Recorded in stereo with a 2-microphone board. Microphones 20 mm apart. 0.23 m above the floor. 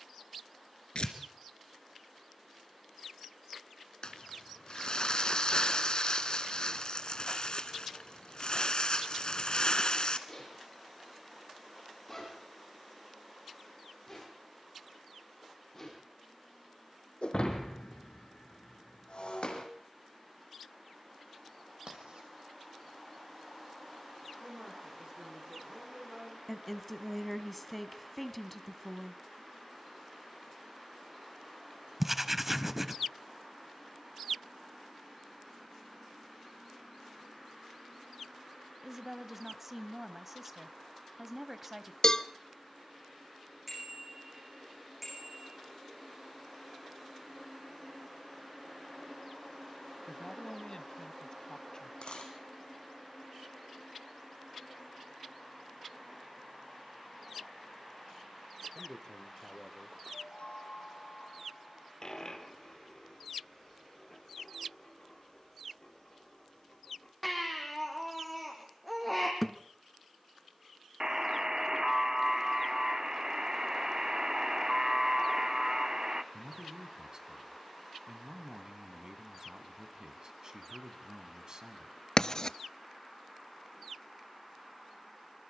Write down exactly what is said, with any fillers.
An instant later, he sank fainting to the floor. Isabella does not seem more my sister. Has never excited me. The Babylonian king is captured. Underton, however, another year passed by, and one morning when the maiden was out with her pigs, she heard a groan which sounded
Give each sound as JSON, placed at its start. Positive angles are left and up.
{"t": 0.9, "sound": "tearing paper", "side_deg": 60, "distance_m": 2.0}
{"t": 4.0, "sound": "crumpling", "side_deg": 50, "distance_m": 1.2}
{"t": 10.3, "sound": "a zipper", "side_deg": 20, "distance_m": 9.0}
{"t": 17.2, "sound": "breaking glass", "side_deg": 65, "distance_m": 3.5}
{"t": 21.9, "sound": "writing", "side_deg": -60, "distance_m": 5.5}
{"t": 24.4, "sound": "a woman speaking", "side_deg": -80, "distance_m": 10.0}
{"t": 26.5, "sound": "a woman speaking", "side_deg": 5, "distance_m": 1.5}
{"t": 32.0, "sound": "writing", "side_deg": -15, "distance_m": 0.8}
{"t": 38.8, "sound": "a woman speaking", "side_deg": -20, "distance_m": 1.3}
{"t": 42.0, "sound": "a cowbell", "side_deg": 35, "distance_m": 0.6}
{"t": 43.7, "sound": "a bicycle bell", "side_deg": -5, "distance_m": 9.5}
{"t": 50.1, "sound": "a woman speaking", "side_deg": 35, "distance_m": 1.2}
{"t": 52.0, "sound": "a dropped coin", "side_deg": 80, "distance_m": 4.5}
{"t": 58.8, "sound": "a man speaking", "side_deg": 35, "distance_m": 3.0}
{"t": 60.1, "sound": "a chime", "side_deg": 80, "distance_m": 5.0}
{"t": 62.0, "sound": "a dropped coin", "side_deg": 40, "distance_m": 2.5}
{"t": 67.2, "sound": "a baby crying", "side_deg": 0, "distance_m": 5.0}
{"t": 69.4, "sound": "a thud", "side_deg": 5, "distance_m": 1.2}
{"t": 71.0, "sound": "a buzzer", "side_deg": -35, "distance_m": 0.8}
{"t": 76.3, "sound": "a man speaking", "side_deg": -40, "distance_m": 2.5}
{"t": 82.2, "sound": "writing", "side_deg": 40, "distance_m": 0.6}